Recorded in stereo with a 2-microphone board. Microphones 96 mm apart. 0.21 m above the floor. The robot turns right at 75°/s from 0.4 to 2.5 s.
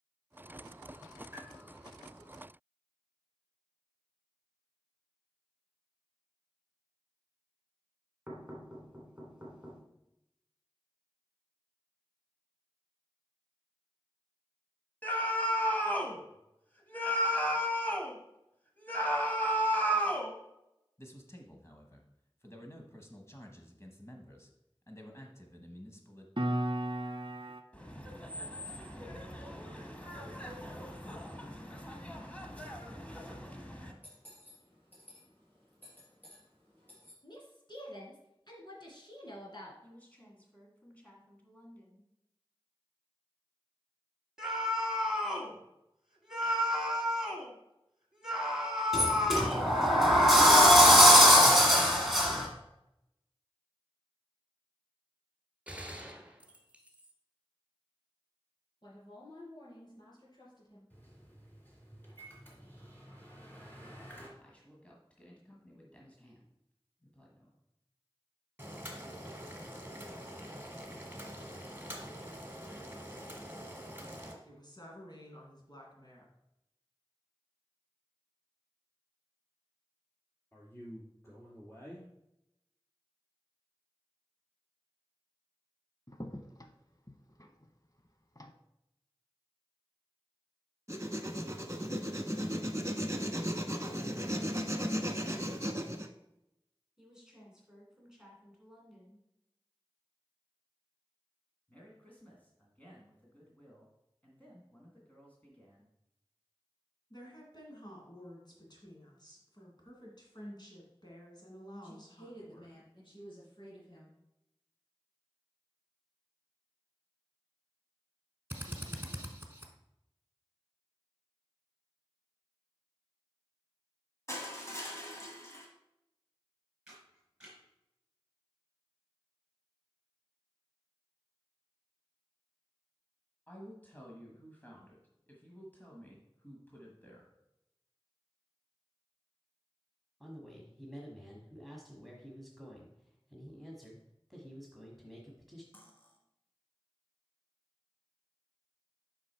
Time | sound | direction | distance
1.3 | tapping | 25° right (ahead or behind) | 4 m
8.3 | knocking | 10° right (ahead or behind) | 2 m
15.0 | a scream | 20° left (ahead or behind) | 1.2 m
21.0 | a man speaking | 30° left (ahead or behind) | 1.1 m
26.4 | a piano | 60° right (ahead or behind) | 0.5 m
27.7 | laughter | 15° left (ahead or behind) | 1.0 m
34.0 | cutlery clinking | 20° left (ahead or behind) | 3 m
37.2 | a woman speaking | 50° left (ahead or behind) | 2.0 m
39.8 | a woman speaking | 15° left (ahead or behind) | 1.9 m
44.4 | a scream | 5° right (ahead or behind) | 1.5 m
48.9 | a sliding door | centre (ahead or behind) | 1.7 m
55.7 | a gunshot | 15° right (ahead or behind) | 0.9 m
58.8 | a woman speaking | 50° left (ahead or behind) | 4 m
60.9 | a microwave | 20° left (ahead or behind) | 3 m
64.4 | a man speaking | 15° left (ahead or behind) | 1.3 m
68.6 | boiling | 20° right (ahead or behind) | 1.3 m
74.5 | a woman speaking | 50° left (ahead or behind) | 2 m
80.5 | a man speaking | 25° left (ahead or behind) | 3 m
86.1 | a crack | 40° left (ahead or behind) | 0.6 m
90.9 | writing | 30° right (ahead or behind) | 0.6 m
97.0 | a woman speaking | 5° right (ahead or behind) | 2.5 m
101.7 | a man speaking | 15° left (ahead or behind) | 2 m
107.1 | a woman speaking | 50° left (ahead or behind) | 2.5 m
111.8 | a woman speaking | 55° left (ahead or behind) | 3 m
118.5 | a drill | 25° right (ahead or behind) | 1.0 m
124.3 | crushing | 30° left (ahead or behind) | 1.6 m
126.9 | a camera shutter | 10° right (ahead or behind) | 4 m
133.5 | a woman speaking | 20° left (ahead or behind) | 1.4 m
140.2 | a man speaking | centre (ahead or behind) | 1.2 m
145.7 | cutlery clinking | 20° left (ahead or behind) | 1.6 m